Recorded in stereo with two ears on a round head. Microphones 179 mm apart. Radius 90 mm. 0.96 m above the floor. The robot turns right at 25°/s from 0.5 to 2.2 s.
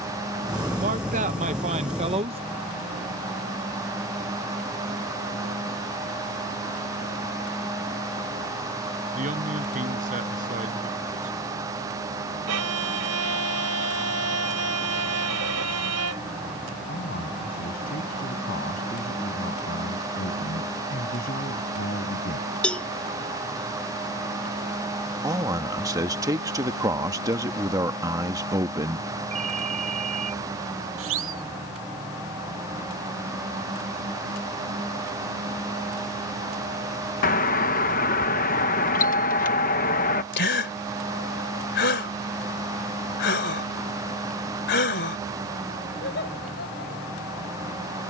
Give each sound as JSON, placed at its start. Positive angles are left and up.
{"t": 0.8, "sound": "a man speaking", "azimuth_deg": -85}
{"t": 9.2, "sound": "a man speaking", "side_deg": -40}
{"t": 12.5, "sound": "a violin", "side_deg": -90}
{"t": 16.9, "sound": "a man speaking", "side_deg": 45}
{"t": 22.6, "sound": "a cowbell", "side_deg": 5}
{"t": 25.2, "sound": "a man speaking", "side_deg": -15}
{"t": 29.3, "sound": "a ringtone", "side_deg": -35}
{"t": 31.0, "sound": "a siren", "side_deg": -65}
{"t": 37.2, "sound": "a doorbell", "side_deg": 40}
{"t": 40.3, "sound": "a gasp", "side_deg": 55}
{"t": 46.0, "sound": "laughter", "side_deg": 50}